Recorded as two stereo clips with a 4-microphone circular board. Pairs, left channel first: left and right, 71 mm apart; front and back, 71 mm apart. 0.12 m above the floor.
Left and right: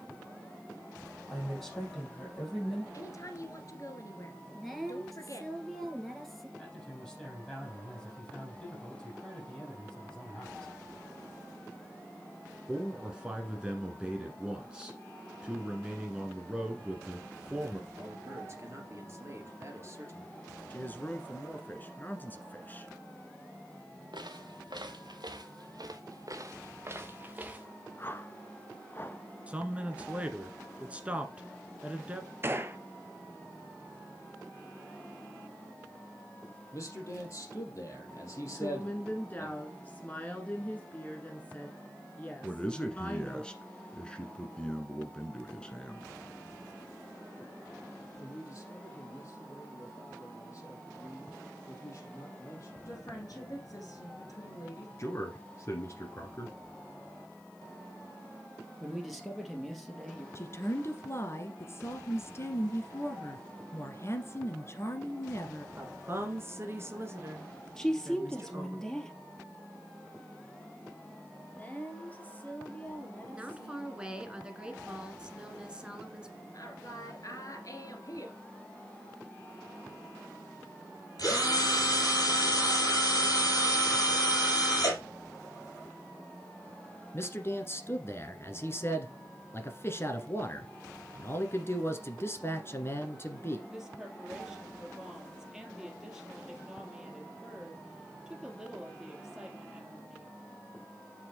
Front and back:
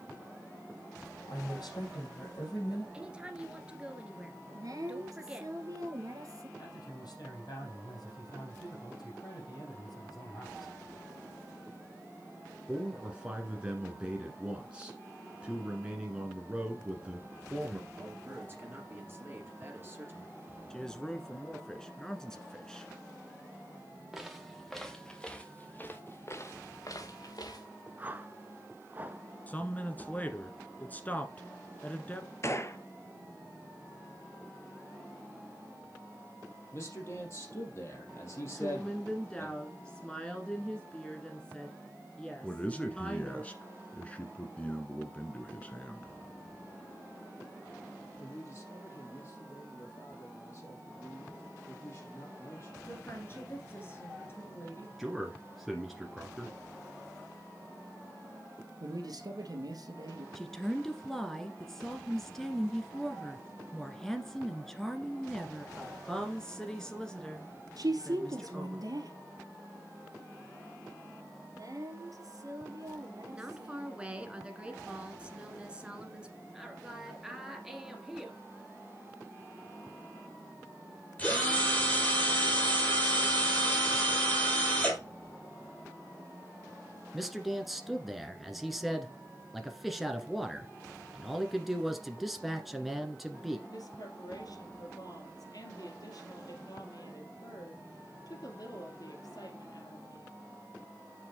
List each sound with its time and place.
1.3 s a woman speaking: 5° left, 4.5 m
2.9 s a woman speaking: 110° left, 1.6 m
4.5 s a woman speaking: 175° left, 2.5 m
6.6 s a man speaking: 10° left, 5 m
12.7 s a man speaking: 145° right, 1.4 m
17.9 s a man speaking: 130° right, 2.5 m
20.7 s a man speaking: 70° left, 1.2 m
24.1 s footsteps: 95° right, 1.7 m; by 27.7 s 20° right, 1.5 m
28.0 s a whoosh: 130° left, 0.6 m
29.5 s a man speaking: 40° right, 1.1 m
32.4 s a gunshot: 40° right, 0.7 m
36.7 s a man speaking: 45° left, 4 m
38.5 s a woman speaking: 60° left, 1.2 m
42.4 s a man speaking: 35° left, 1.3 m
48.2 s a man speaking: 45° left, 4.5 m
52.8 s a woman speaking: 55° left, 5.5 m
55.0 s a man speaking: 90° left, 1.5 m
58.8 s a man speaking: straight behind, 2.5 m
60.4 s a woman speaking: 80° left, 1.3 m
65.8 s a woman speaking: 75° right, 1.7 m
67.8 s a woman speaking: 170° left, 3 m
71.5 s a woman speaking: 155° left, 2.5 m
73.3 s a woman speaking: 140° right, 1.3 m
76.5 s a woman speaking: 95° left, 2.5 m
81.2 s a drill: 65° left, 3.5 m
87.1 s a man speaking: 90° left, 1.4 m
93.7 s a woman speaking: 10° right, 2 m